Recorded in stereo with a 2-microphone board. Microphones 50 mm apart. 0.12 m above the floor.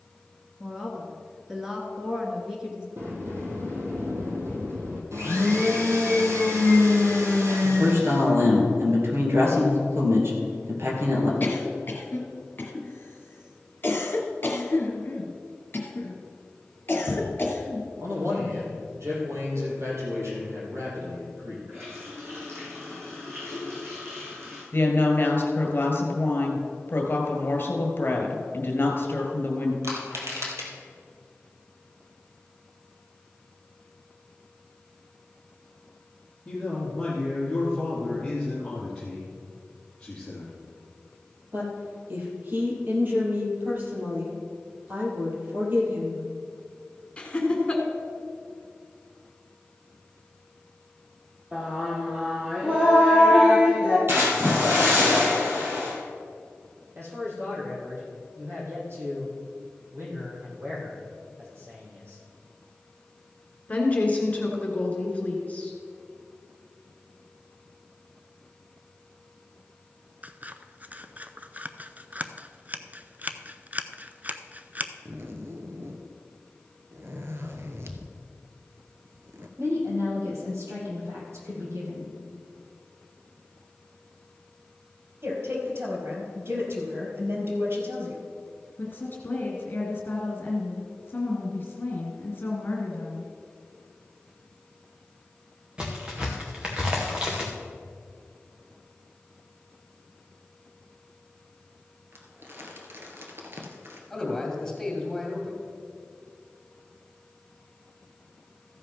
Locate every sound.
0.6 s a woman speaking: 10° right (ahead or behind), 1.6 m
3.0 s a sliding door: 55° right (ahead or behind), 2 m
5.1 s a blender: 70° right (ahead or behind), 1.9 m
7.6 s a man speaking: 55° right (ahead or behind), 3 m
11.4 s a cough: 40° left (ahead or behind), 1.5 m
18.0 s a man speaking: 70° right (ahead or behind), 4 m
21.7 s a running tap: 60° right (ahead or behind), 4.5 m
24.7 s a woman speaking: 40° left (ahead or behind), 1.8 m
29.8 s crushing: 70° right (ahead or behind), 2.5 m
36.5 s a man speaking: 10° left (ahead or behind), 2.5 m
41.5 s a woman speaking: 45° right (ahead or behind), 3.5 m
47.2 s laughter: 25° left (ahead or behind), 1.6 m
51.5 s singing: 25° right (ahead or behind), 3.5 m
54.1 s a splash: 50° right (ahead or behind), 4.5 m
57.0 s a man speaking: 60° right (ahead or behind), 4 m
63.7 s a woman speaking: 30° left (ahead or behind), 1.9 m
70.2 s scissors: 35° right (ahead or behind), 0.5 m
75.0 s a zipper: 55° right (ahead or behind), 0.9 m
79.6 s a woman speaking: 65° right (ahead or behind), 4 m
85.2 s a woman speaking: 55° right (ahead or behind), 3 m
88.8 s a woman speaking: 35° left (ahead or behind), 2 m
95.8 s a crack: 25° right (ahead or behind), 2 m
102.1 s crumpling: 50° right (ahead or behind), 1.6 m
104.1 s a man speaking: 5° left (ahead or behind), 2.5 m